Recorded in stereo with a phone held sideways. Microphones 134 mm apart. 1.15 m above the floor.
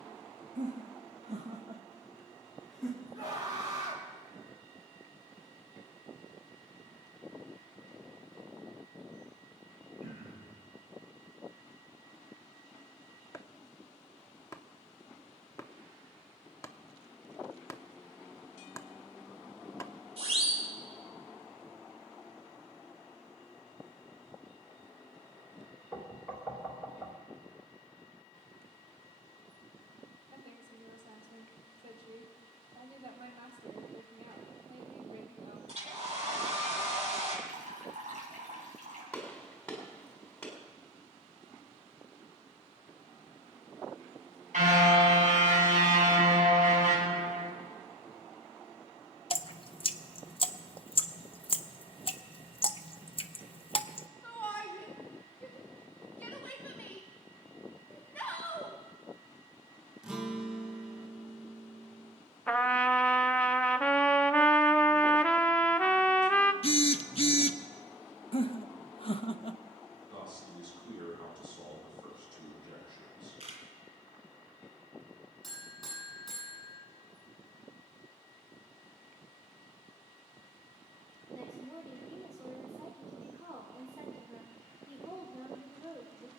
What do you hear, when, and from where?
0.6 s laughter: 80° right, 2 m; by 3.0 s 5° left (ahead or behind), 2.5 m
3.1 s a scream: 35° right (ahead or behind), 5 m
10.0 s throat clearing: 60° right (ahead or behind), 8 m
13.3 s chopping: 25° left (ahead or behind), 0.7 m
20.2 s a siren: 55° right (ahead or behind), 3.5 m
25.9 s knocking: 10° right (ahead or behind), 4.5 m
30.3 s a woman speaking: 45° right (ahead or behind), 3.5 m
35.7 s a hair dryer: 55° right (ahead or behind), 7.5 m
37.5 s dripping: 75° right (ahead or behind), 5.5 m
39.1 s a gunshot: 10° left (ahead or behind), 3.5 m
44.5 s a car horn: 80° right, 5.5 m
49.3 s dripping: 45° left (ahead or behind), 0.6 m
54.2 s a shout: 10° left (ahead or behind), 1.8 m
60.0 s a guitar: 5° right (ahead or behind), 1.3 m
62.5 s a trumpet: 10° left (ahead or behind), 0.7 m
66.6 s a phone buzzing: 50° left (ahead or behind), 0.6 m
68.3 s laughter: 45° left (ahead or behind), 0.8 m
70.1 s a man speaking: 40° right (ahead or behind), 9 m
73.4 s a camera shutter: 50° right (ahead or behind), 3.5 m
75.4 s a buzzer: centre (ahead or behind), 9.5 m
81.3 s a woman speaking: 30° right (ahead or behind), 4 m